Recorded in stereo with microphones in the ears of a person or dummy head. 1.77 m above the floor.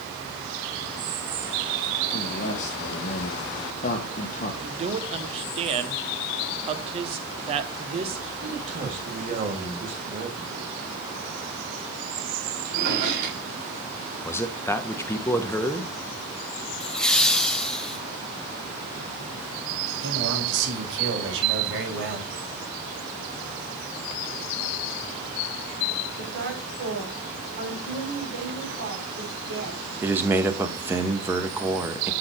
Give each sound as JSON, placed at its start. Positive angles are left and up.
{"t": 2.1, "sound": "a man speaking", "side_deg": 45, "distance_m": 1.4}
{"t": 4.6, "sound": "a man speaking", "side_deg": -35, "distance_m": 1.2}
{"t": 8.4, "sound": "a man speaking", "side_deg": -40, "distance_m": 2.5}
{"t": 12.7, "sound": "a drawer", "side_deg": -65, "distance_m": 3.5}
{"t": 14.2, "sound": "a man speaking", "side_deg": 10, "distance_m": 0.6}
{"t": 16.8, "sound": "laughter", "side_deg": 0, "distance_m": 0.8}
{"t": 20.0, "sound": "a man speaking", "side_deg": -70, "distance_m": 3.5}
{"t": 26.2, "sound": "a woman speaking", "side_deg": -75, "distance_m": 4.5}
{"t": 30.0, "sound": "a man speaking", "side_deg": -10, "distance_m": 0.9}